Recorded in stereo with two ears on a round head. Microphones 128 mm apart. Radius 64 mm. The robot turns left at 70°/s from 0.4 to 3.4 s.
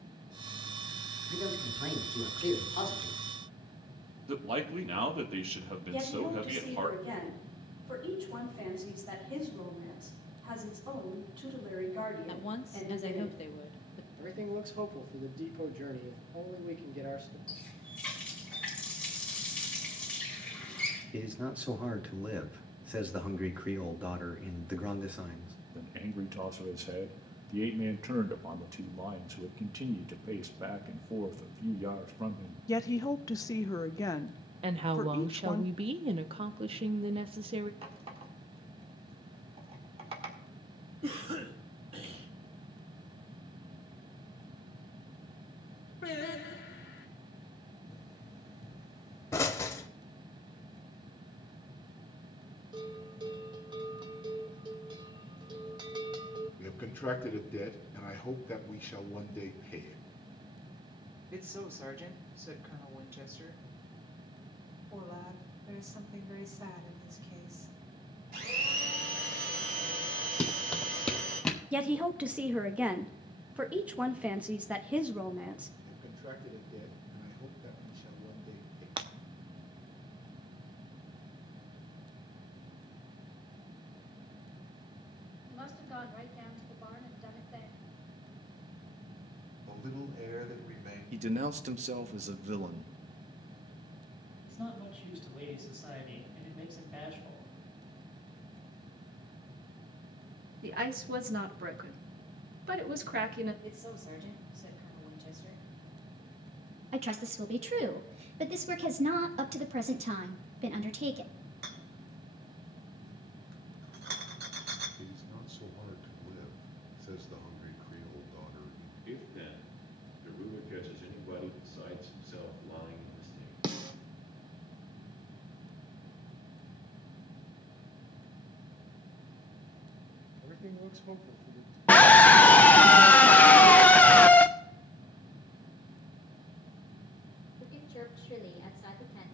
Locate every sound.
1.3 s a man speaking: 130° right, 2.5 m; by 3.2 s 95° left, 2.5 m
4.3 s a man speaking: 40° right (ahead or behind), 1.3 m
5.9 s a woman speaking: 35° right (ahead or behind), 6 m
12.3 s a woman speaking: 45° left (ahead or behind), 1.0 m
14.2 s a man speaking: 60° right (ahead or behind), 2.0 m
17.5 s a running tap: 5° left (ahead or behind), 4 m
21.1 s a man speaking: 10° right (ahead or behind), 1.6 m
25.7 s a man speaking: 25° right (ahead or behind), 0.8 m
32.7 s a woman speaking: 25° left (ahead or behind), 0.5 m
34.6 s a woman speaking: 40° right (ahead or behind), 0.7 m
37.8 s a running tap: 40° right (ahead or behind), 1.4 m
41.0 s a cough: 40° right (ahead or behind), 1.4 m
46.0 s singing: 70° left (ahead or behind), 1.0 m
47.9 s a pop: 20° left (ahead or behind), 0.7 m
52.7 s a bell: 35° right (ahead or behind), 1.0 m
56.6 s a man speaking: 15° left (ahead or behind), 1.8 m
61.3 s a woman speaking: 20° right (ahead or behind), 2.5 m
64.9 s a woman speaking: 25° right (ahead or behind), 2.5 m
68.3 s a blender: 70° right (ahead or behind), 2.5 m
70.4 s running footsteps: 5° left (ahead or behind), 1.6 m
71.7 s a woman speaking: 10° right (ahead or behind), 0.8 m
75.8 s a man speaking: 35° right (ahead or behind), 3 m
79.0 s breaking glass: 35° right (ahead or behind), 0.7 m
85.5 s a woman speaking: 5° right (ahead or behind), 4 m
89.7 s a man speaking: 55° right (ahead or behind), 4.5 m
91.1 s a man speaking: 50° right (ahead or behind), 0.8 m
94.4 s a man speaking: 10° right (ahead or behind), 6 m
100.6 s a woman speaking: 70° right (ahead or behind), 1.3 m
103.6 s a woman speaking: 35° right (ahead or behind), 4.5 m
106.9 s a woman speaking: 45° right (ahead or behind), 1.1 m
111.6 s a rattle: 75° right (ahead or behind), 1.5 m
115.0 s a man speaking: 45° right (ahead or behind), 2.5 m
119.0 s a man speaking: 80° right, 5.5 m
123.6 s a snare drum: 30° right (ahead or behind), 0.8 m
130.4 s a man speaking: 55° right (ahead or behind), 0.9 m
131.9 s a scream: 10° left (ahead or behind), 0.5 m
137.6 s a woman speaking: 20° left (ahead or behind), 2.5 m